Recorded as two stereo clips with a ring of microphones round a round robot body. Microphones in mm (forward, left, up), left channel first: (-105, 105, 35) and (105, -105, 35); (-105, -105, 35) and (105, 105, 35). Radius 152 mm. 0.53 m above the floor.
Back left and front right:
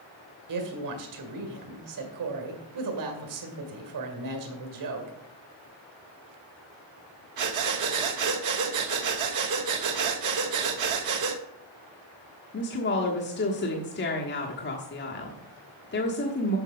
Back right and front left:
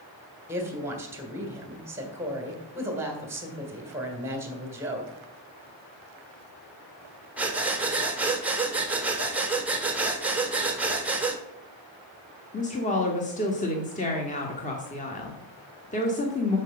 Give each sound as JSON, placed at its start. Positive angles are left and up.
{"t": 0.5, "sound": "a woman speaking", "azimuth_deg": -35, "distance_m": 2.0}
{"t": 7.4, "sound": "breathing", "azimuth_deg": -40, "distance_m": 1.1}
{"t": 12.5, "sound": "a woman speaking", "azimuth_deg": 170, "distance_m": 1.2}